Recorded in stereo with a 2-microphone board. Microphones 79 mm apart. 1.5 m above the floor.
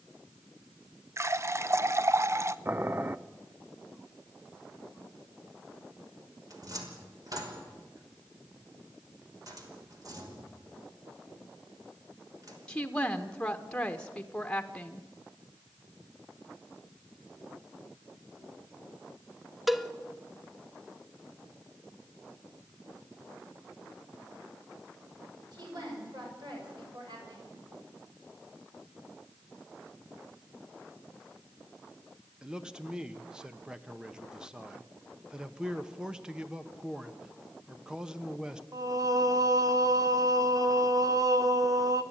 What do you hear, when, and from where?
1.2 s a running tap: 35° right (ahead or behind), 0.6 m
2.6 s boiling: 25° right (ahead or behind), 0.6 m
6.5 s a cupboard door: 50° right (ahead or behind), 3 m
12.7 s a woman speaking: 10° left (ahead or behind), 1.2 m
19.7 s a cowbell: centre (ahead or behind), 0.8 m
25.5 s a woman speaking: 70° right (ahead or behind), 6.5 m
32.4 s a man speaking: 10° right (ahead or behind), 1.2 m
38.7 s singing: 45° right (ahead or behind), 1.3 m